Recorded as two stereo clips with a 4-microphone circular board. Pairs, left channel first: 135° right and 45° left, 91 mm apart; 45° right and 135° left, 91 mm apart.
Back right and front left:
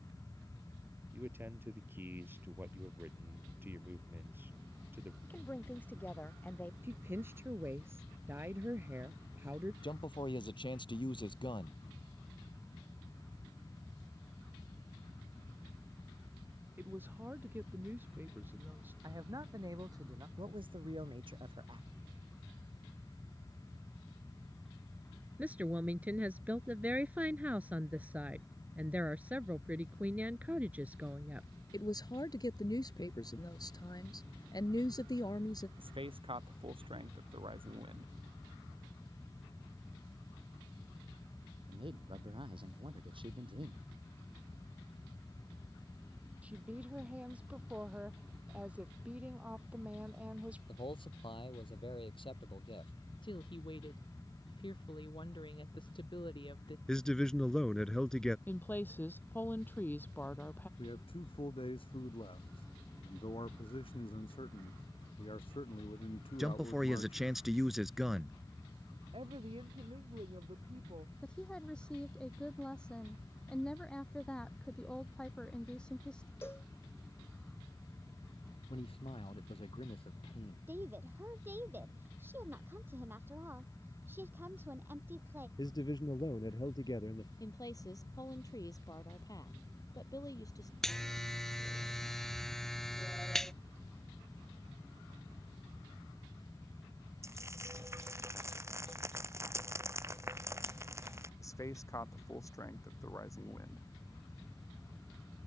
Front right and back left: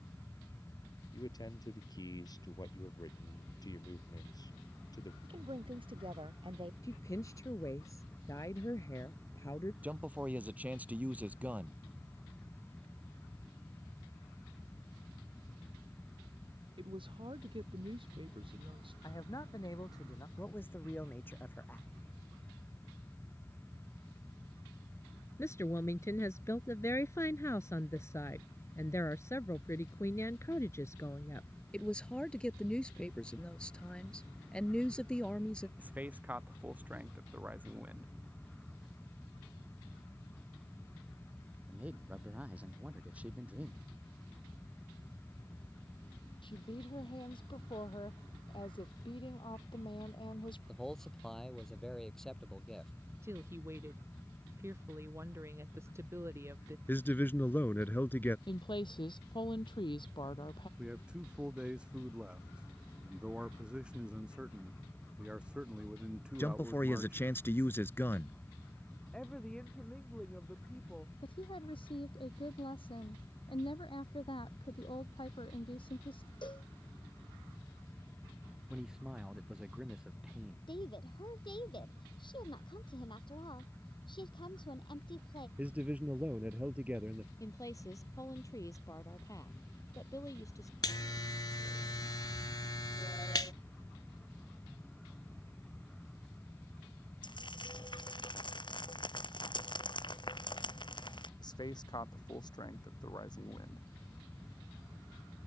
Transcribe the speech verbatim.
You attend to the keys, to what you have written, to your movements, to the We'll bring things together and vote. She pinched her waist, dyed her hair, powdered. Jump before he has a chance to use his gun. It was hard to get the newspapers announced. I have not been able to deny. What was the real nature of her act? Mister Wilmington has built a very fine house on this side, and there are several pretty Queen Anne cottages going up. It was hard to get the newspapers in those times, and news of the armies of... His face caught the full strength of the rising wind. The maiden rubbed her eyes and wondered if she'd been dreaming. She beat her hands before her, as if beating off the man Anne was... The whole supply was a very acceptable gift. Still he waited, fearfully wondering at the stability of the... His division alone had held together. In places, fallen trees barred our path. We have two full days' food left, and though our position is uncertain, we are certainly within two Jump before he marches. Has a chance to use his gun. Ever the intermingling of the people. But he had received a good lesson, and never after that could the old piper induce him to... When he smiled, it was a grimace of pain. David, her David! She had not come to him after all. She had come to an empty place. His division alone had held together in the... In places, fallen trees barred our path, but Billy used to... His face caught the full strength of the rising wind.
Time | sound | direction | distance
1.1 | a man speaking | 15° right | ?
5.2 | a woman speaking | 155° left | ?
6.8 | a woman speaking | 10° right | ?
9.8 | a man speaking | 155° right | ?
16.8 | a woman speaking | 115° left | ?
19.0 | a man speaking | straight ahead | ?
20.4 | a man speaking | 25° left | ?
25.4 | a woman speaking | 15° right | ?
31.7 | a woman speaking | 120° right | ?
35.8 | a man speaking | 65° left | ?
41.7 | a man speaking | 60° left | ?
46.4 | a woman speaking | 30° right | ?
50.7 | a man speaking | 130° right | ?
53.2 | a woman speaking | 165° right | ?
56.9 | a man speaking | 60° right | ?
58.5 | a woman speaking | 65° right | ?
60.8 | a man speaking | 145° right | ?
66.4 | a man speaking | 40° right | ?
69.1 | a woman speaking | 35° left | ?
71.2 | a woman speaking | 55° right | ?
76.4 | a cowbell | 70° right | ?
78.7 | a man speaking | 140° right | ?
80.7 | a woman speaking | 20° right | ?
85.6 | a man speaking | 155° right | ?
87.4 | a woman speaking | 90° right | ?
90.8 | a buzzer | 50° right | ?
97.2 | frying | 15° right | ?
101.4 | a man speaking | 80° right | ?